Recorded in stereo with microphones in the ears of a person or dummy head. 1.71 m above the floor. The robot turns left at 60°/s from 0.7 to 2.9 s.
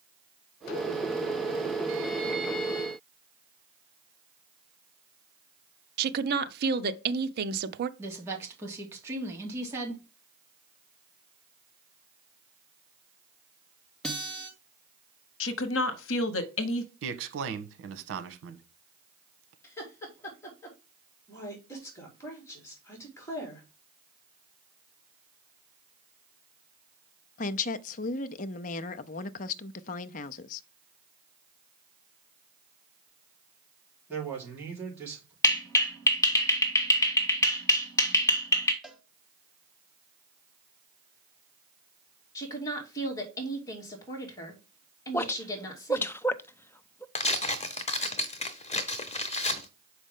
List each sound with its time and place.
6.0 s a woman speaking: 55° right (ahead or behind), 0.7 m
8.0 s a woman speaking: 15° right (ahead or behind), 2.5 m
14.0 s a guitar: 5° left (ahead or behind), 1.5 m
15.4 s a woman speaking: 75° left (ahead or behind), 1.1 m
17.0 s a man speaking: 70° right (ahead or behind), 1.2 m
19.6 s laughter: 15° left (ahead or behind), 4 m
21.3 s a woman speaking: 15° left (ahead or behind), 4.5 m
27.4 s a woman speaking: 45° left (ahead or behind), 0.6 m
34.1 s a man speaking: 10° right (ahead or behind), 4.5 m
35.4 s a clap: 20° left (ahead or behind), 1.6 m
38.8 s a cowbell: centre (ahead or behind), 0.9 m
42.4 s a woman speaking: 20° left (ahead or behind), 2.5 m
45.1 s a woman speaking: 15° left (ahead or behind), 0.7 m
47.1 s tearing paper: 40° left (ahead or behind), 0.7 m